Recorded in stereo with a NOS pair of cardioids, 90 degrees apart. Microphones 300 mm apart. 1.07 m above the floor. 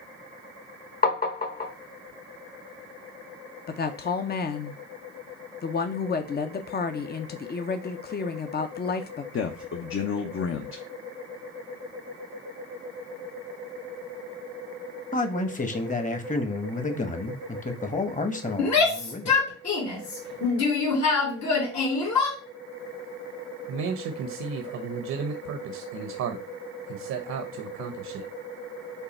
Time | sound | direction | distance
1.0 | tapping | 30° left | 0.9 m
3.7 | a woman speaking | 35° left | 0.6 m
9.3 | a man speaking | 45° left | 0.7 m
15.1 | a man speaking | 25° left | 1.0 m
18.6 | a shout | 65° left | 1.7 m
23.7 | a man speaking | 65° right | 0.8 m